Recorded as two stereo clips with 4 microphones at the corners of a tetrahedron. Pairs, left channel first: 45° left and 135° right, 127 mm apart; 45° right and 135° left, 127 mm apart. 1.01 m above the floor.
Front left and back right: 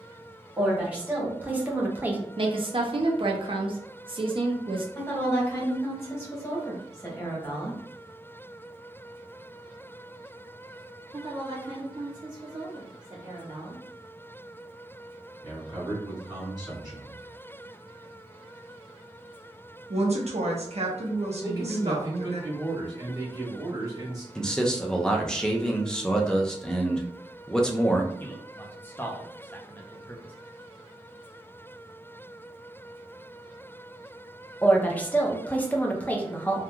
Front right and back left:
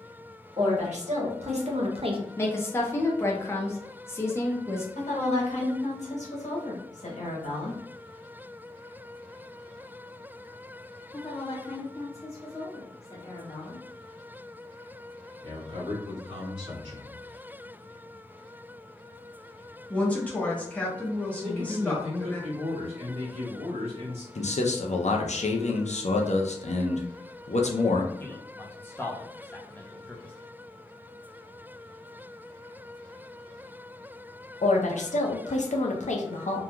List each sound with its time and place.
0.6 s a woman speaking: 150° left, 1.3 m; by 2.3 s 155° left, 0.5 m
2.4 s a woman speaking: 105° right, 0.6 m
5.0 s a woman speaking: 25° right, 1.2 m
11.1 s a woman speaking: 100° right, 0.8 m
15.4 s a man speaking: 170° left, 1.7 m
19.9 s a woman speaking: 120° right, 0.7 m
21.4 s a man speaking: 165° left, 1.3 m
24.4 s a man speaking: 40° right, 0.5 m
28.2 s a man speaking: 5° right, 0.6 m
34.6 s a woman speaking: 30° right, 0.6 m